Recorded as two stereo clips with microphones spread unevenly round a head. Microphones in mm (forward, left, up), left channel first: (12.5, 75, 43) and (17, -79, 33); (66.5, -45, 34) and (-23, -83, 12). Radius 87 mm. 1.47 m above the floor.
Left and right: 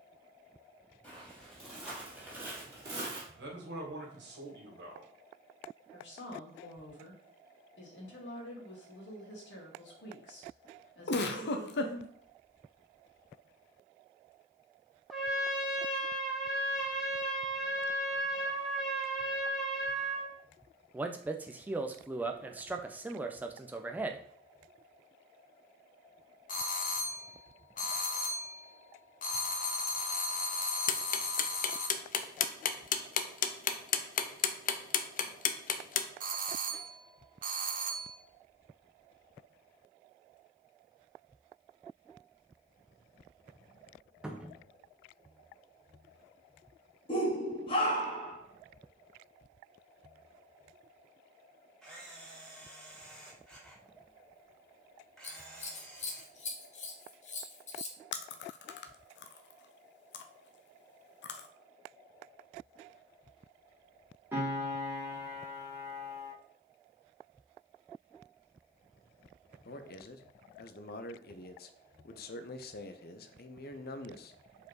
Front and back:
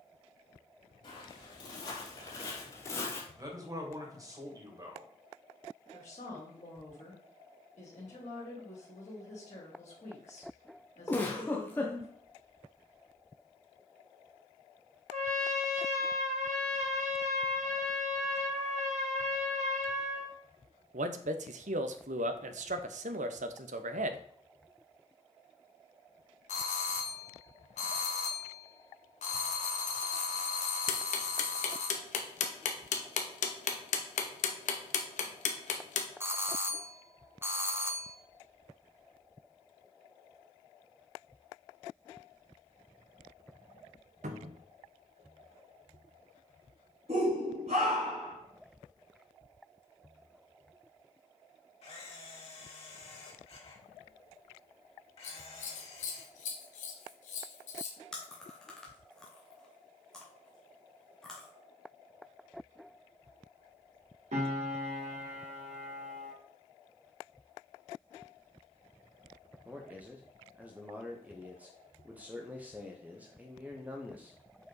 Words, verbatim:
That is what I want to consult you about. Our song, moreover, is interlarded with little hysterical squeaks. As Once Betsy's heels flew up and struck a similar substance overhead. Or is it, as the modern idiots would certainly say it is, a mere numbness,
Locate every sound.
1.0 s footsteps: 10° left, 2.5 m; by 3.2 s 25° right, 2.5 m
3.4 s a man speaking: 105° right, 2.5 m
5.9 s a woman speaking: 75° left, 2.5 m
11.1 s a giggle: 105° left, 0.8 m
15.1 s a trumpet: straight behind, 1.4 m
20.9 s a man speaking: 170° right, 0.5 m
26.5 s a doorbell: 50° left, 1.2 m
30.9 s ticking: 50° left, 0.6 m
36.2 s a doorbell: 100° right, 1.0 m
44.2 s a cupboard door: 175° right, 0.6 m
47.1 s a shout: 155° left, 2 m
51.8 s a camera shutter: 5° left, 2 m
55.2 s scissors: 45° left, 1.1 m
58.1 s chewing: 110° left, 0.6 m
64.3 s a piano: 165° right, 2.5 m
69.7 s a man speaking: 125° left, 0.6 m